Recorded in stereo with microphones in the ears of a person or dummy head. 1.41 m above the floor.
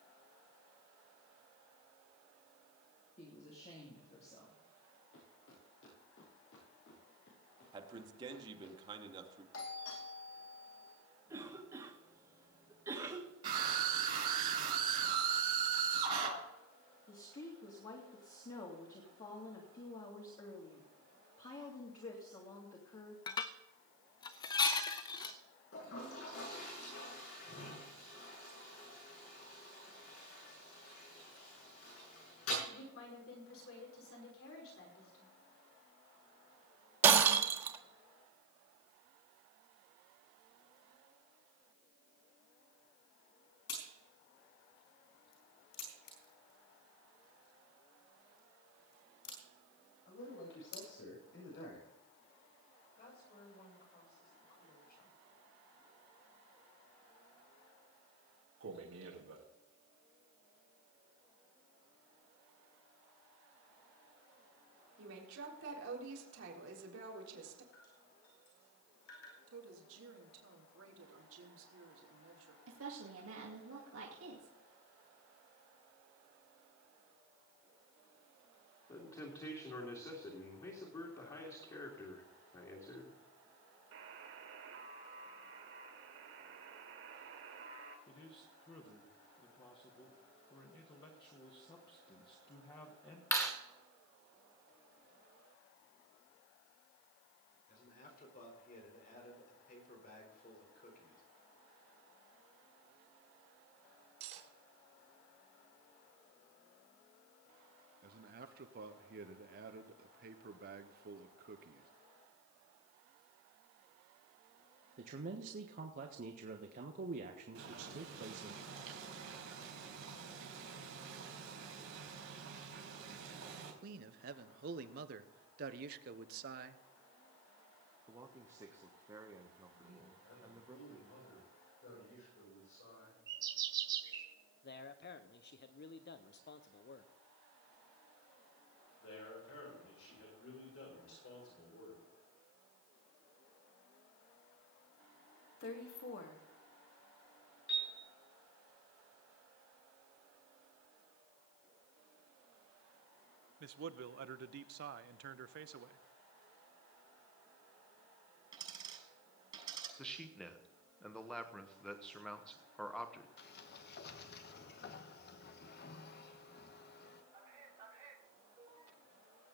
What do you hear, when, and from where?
3.2 s a woman speaking: 45° left (ahead or behind), 2.5 m
5.1 s footsteps: 80° left, 7.5 m; by 8.7 s 65° left (ahead or behind), 6.5 m
7.7 s a man speaking: 20° right (ahead or behind), 2.0 m
9.5 s a doorbell: 70° left (ahead or behind), 3 m
11.3 s a cough: 25° right (ahead or behind), 1.6 m
13.4 s a scream: 25° right (ahead or behind), 5 m
17.1 s a woman speaking: 30° left (ahead or behind), 2.5 m
23.3 s dishes clattering: 20° left (ahead or behind), 0.7 m
25.7 s a toilet flushing: 75° left (ahead or behind), 8.5 m
32.6 s a woman speaking: 90° left, 5 m
37.0 s breaking glass: 5° right (ahead or behind), 1.4 m
43.7 s a crack: 50° left (ahead or behind), 4 m
50.0 s a man speaking: 80° left, 8 m
53.0 s a woman speaking: 65° left (ahead or behind), 8 m
58.6 s a man speaking: 85° right, 1.8 m
65.0 s a woman speaking: 65° right (ahead or behind), 3.5 m
67.7 s dripping: 55° left (ahead or behind), 2.5 m
69.5 s a woman speaking: 75° right (ahead or behind), 3 m
72.7 s a woman speaking: 85° right, 2 m
78.9 s a man speaking: 20° left (ahead or behind), 2.5 m
83.9 s a buzzer: 60° right (ahead or behind), 2 m
88.1 s a man speaking: 15° left (ahead or behind), 1.5 m
93.3 s a clap: centre (ahead or behind), 2 m
97.7 s a man speaking: 60° left (ahead or behind), 4 m
104.2 s cutlery clinking: 35° right (ahead or behind), 3 m
108.0 s a man speaking: 55° right (ahead or behind), 0.7 m
115.0 s a man speaking: 40° right (ahead or behind), 1.1 m
117.5 s boiling: 70° right (ahead or behind), 3.5 m
123.8 s a man speaking: 50° right (ahead or behind), 0.8 m
128.1 s a man speaking: 25° right (ahead or behind), 1.0 m
129.8 s a man speaking: 80° left, 7 m
133.3 s a bird: 20° right (ahead or behind), 3.5 m
134.6 s a man speaking: 40° left (ahead or behind), 1.0 m
139.0 s a man speaking: 75° left (ahead or behind), 6 m
145.6 s a woman speaking: 45° left (ahead or behind), 2.0 m
147.7 s a piano: 75° left (ahead or behind), 6 m
153.6 s a man speaking: 65° right (ahead or behind), 0.6 m
158.5 s a dropped coin: 20° right (ahead or behind), 8.5 m
160.0 s a man speaking: 5° right (ahead or behind), 1.2 m
163.4 s a sliding door: 65° left (ahead or behind), 1.0 m
167.3 s a man speaking: 10° right (ahead or behind), 7 m